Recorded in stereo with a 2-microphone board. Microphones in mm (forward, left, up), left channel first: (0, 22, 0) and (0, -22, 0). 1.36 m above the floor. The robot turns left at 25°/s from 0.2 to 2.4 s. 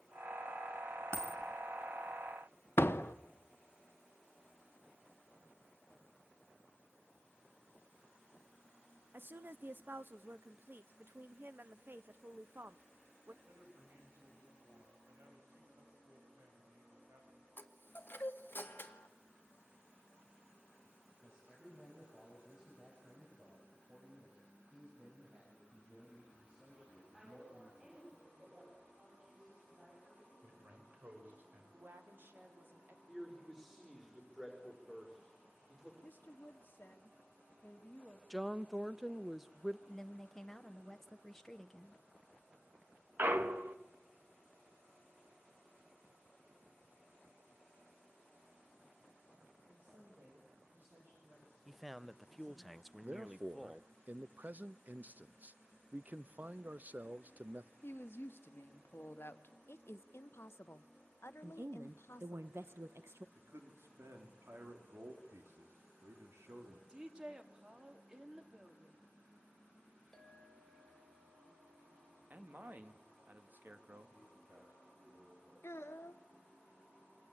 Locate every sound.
1.1 s a dropped coin: 75° right (ahead or behind), 4.5 m
2.8 s a door slam: 60° left (ahead or behind), 0.9 m
9.1 s a woman speaking: 55° right (ahead or behind), 0.7 m
13.4 s a man speaking: 75° right (ahead or behind), 8 m
17.6 s a chime: 55° left (ahead or behind), 1.9 m
21.2 s a man speaking: 15° right (ahead or behind), 7.5 m
27.1 s a woman speaking: 20° right (ahead or behind), 9 m
30.4 s a man speaking: 45° right (ahead or behind), 5.5 m
31.7 s a woman speaking: 50° right (ahead or behind), 4 m
33.1 s a man speaking: 10° right (ahead or behind), 4.5 m
36.0 s a woman speaking: 35° left (ahead or behind), 1.6 m
38.3 s a woman speaking: 5° right (ahead or behind), 0.8 m
39.9 s a woman speaking: 5° left (ahead or behind), 1.3 m
43.2 s a clunk: 45° right (ahead or behind), 1.4 m
49.6 s a woman speaking: 40° right (ahead or behind), 6.5 m
51.6 s a man speaking: centre (ahead or behind), 0.7 m
53.0 s a man speaking: 40° right (ahead or behind), 0.6 m
57.8 s a woman speaking: 60° left (ahead or behind), 1.7 m
59.7 s a woman speaking: 75° left (ahead or behind), 0.9 m
61.4 s a woman speaking: 75° right (ahead or behind), 1.1 m
63.4 s a man speaking: 80° right, 3.5 m
66.9 s a woman speaking: 25° right (ahead or behind), 2.5 m
70.1 s a clink: 10° left (ahead or behind), 4 m
72.3 s a man speaking: 45° right (ahead or behind), 1.9 m
74.1 s a man speaking: 55° right (ahead or behind), 7.5 m
75.6 s a child speaking: 75° left (ahead or behind), 0.9 m